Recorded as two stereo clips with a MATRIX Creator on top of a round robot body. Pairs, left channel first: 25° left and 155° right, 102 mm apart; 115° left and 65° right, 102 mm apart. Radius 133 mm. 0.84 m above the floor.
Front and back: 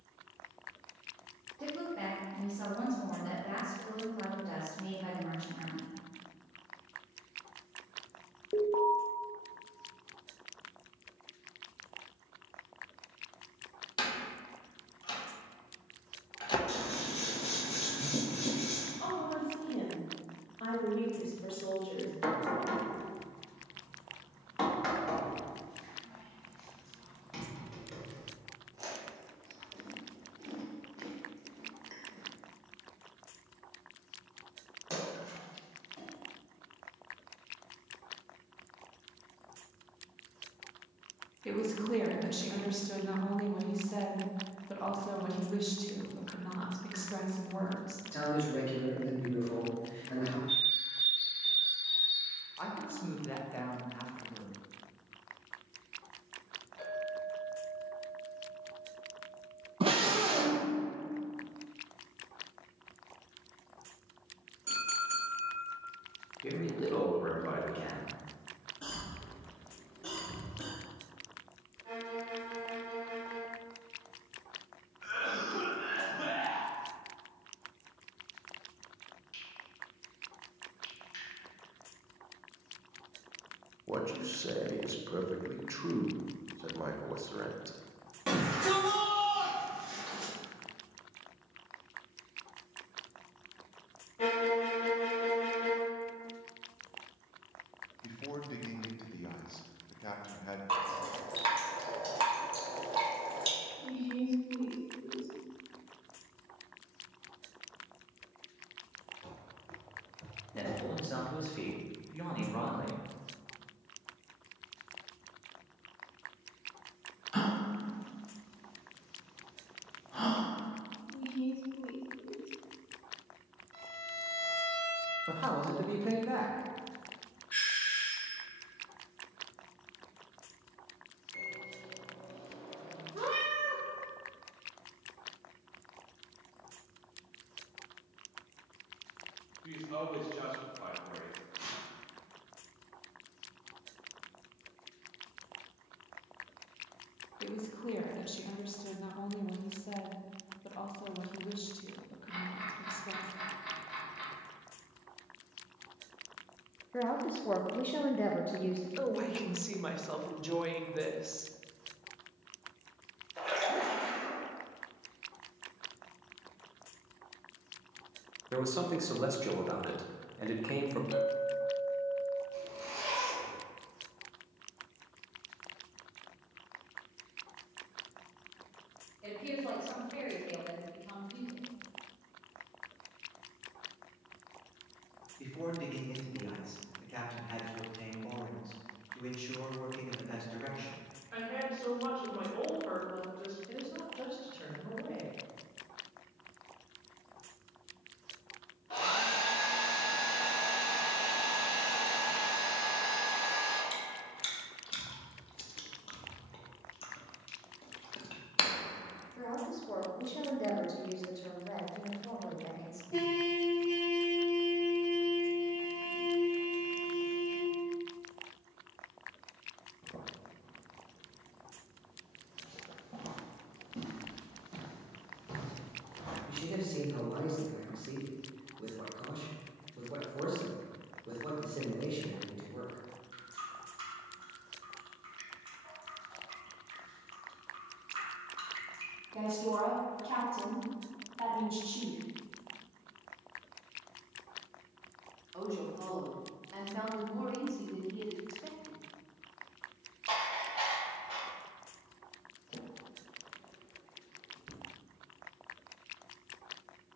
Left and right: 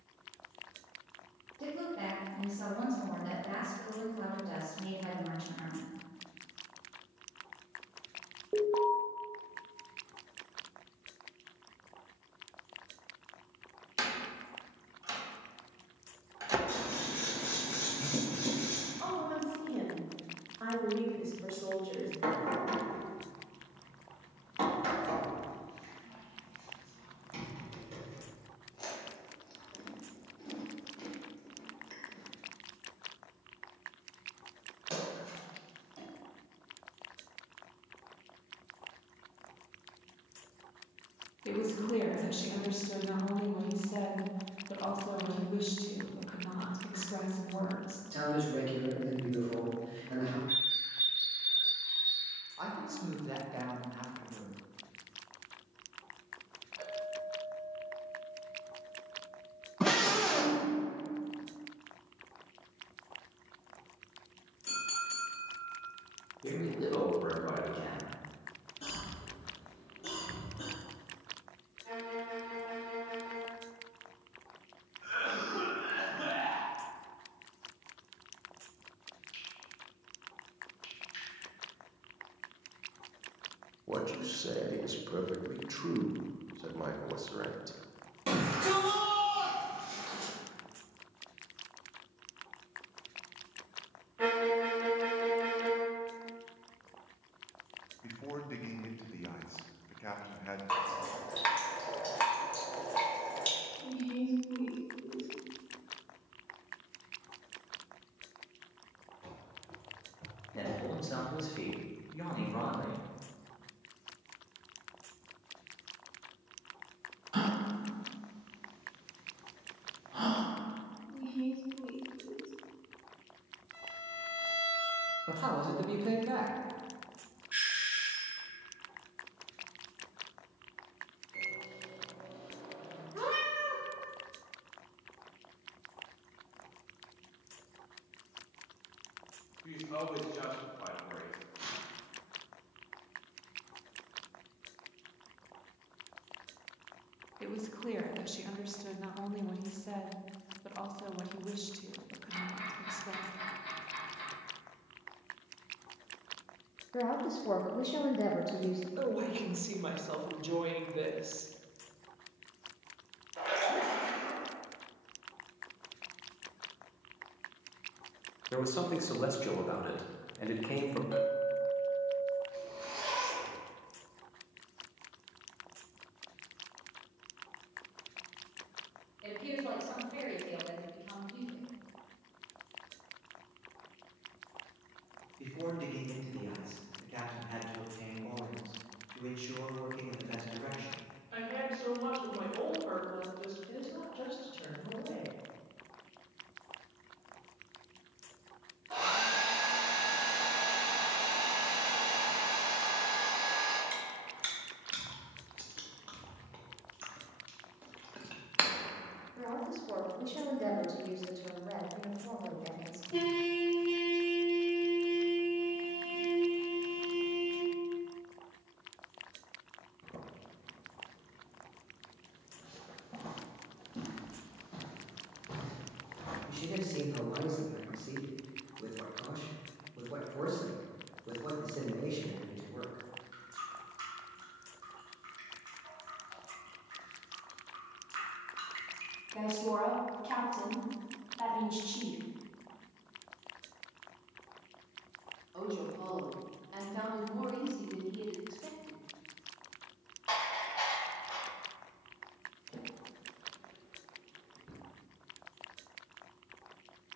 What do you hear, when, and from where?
1.6 s a woman speaking: 80° right, 1.4 m
8.5 s an alarm: 5° left, 0.8 m
14.0 s a door slam: 15° right, 0.7 m
16.7 s scissors: 45° left, 0.8 m
19.0 s a woman speaking: 5° right, 1.3 m
22.2 s knocking: 70° right, 1.3 m
28.7 s chewing: 150° left, 1.1 m
34.9 s a splash: 95° right, 1.7 m
41.5 s a woman speaking: 115° left, 1.1 m
48.1 s a man speaking: 45° right, 1.9 m
50.5 s a bird: 45° left, 0.9 m
52.6 s a woman speaking: 40° right, 0.8 m
56.8 s a clink: 20° right, 1.6 m
59.8 s a scream: 160° right, 0.7 m
64.7 s a clink: 130° left, 1.5 m
66.4 s a man speaking: 95° left, 1.3 m
68.8 s a cough: 100° left, 0.8 m
71.8 s a violin: 105° right, 1.5 m
75.0 s a cough: 70° right, 1.6 m
79.3 s cutlery clinking: 80° left, 1.0 m
83.9 s a man speaking: 110° right, 0.7 m
88.3 s a shout: 75° right, 1.4 m
94.2 s a violin: 10° left, 0.6 m
98.0 s a man speaking: 55° left, 0.6 m
100.7 s dripping: 175° right, 1.3 m
103.8 s a woman speaking: 170° left, 1.9 m
109.2 s running footsteps: 30° right, 1.3 m; by 111.3 s 145° right, 0.9 m
110.5 s a man speaking: 85° left, 1.1 m
117.3 s a gasp: 60° right, 1.1 m
121.1 s a woman speaking: 30° left, 0.6 m
123.7 s a violin: 145° right, 0.5 m
125.3 s a man speaking: 95° right, 0.6 m
127.5 s a doorbell: 20° right, 0.8 m
131.3 s a microwave: 30° right, 1.7 m
133.1 s a cat meowing: 130° right, 0.9 m
139.6 s a woman speaking: 170° left, 0.8 m
141.6 s tearing paper: 105° right, 0.9 m
147.4 s a woman speaking: 20° left, 0.6 m
152.3 s ticking: 115° left, 1.5 m
156.9 s a woman speaking: 90° left, 0.5 m
159.0 s a woman speaking: 75° right, 0.6 m
163.4 s a splash: 65° right, 1.0 m
168.5 s a man speaking: 165° left, 0.7 m
171.1 s a clink: 55° left, 0.8 m
172.5 s a zipper: 100° right, 1.3 m
179.2 s a woman speaking: 85° right, 1.9 m
185.4 s a man speaking: 60° right, 1.8 m
191.3 s a woman speaking: 85° right, 1.8 m
193.7 s a woman speaking: 125° left, 1.4 m
198.9 s a hair dryer: 20° right, 1.2 m
203.9 s chewing: 5° left, 0.7 m
209.4 s a woman speaking: 25° right, 1.2 m
213.1 s a trumpet: 80° left, 1.3 m
220.0 s footsteps: 55° right, 1.4 m; by 226.4 s 150° left, 2.5 m
226.5 s a man speaking: 120° right, 1.1 m
233.3 s a running tap: 115° right, 0.8 m
239.3 s a woman speaking: 150° right, 1.5 m
245.5 s a woman speaking: 105° right, 1.2 m
250.3 s dishes clattering: 170° left, 1.7 m
252.7 s a drawer: 35° right, 0.6 m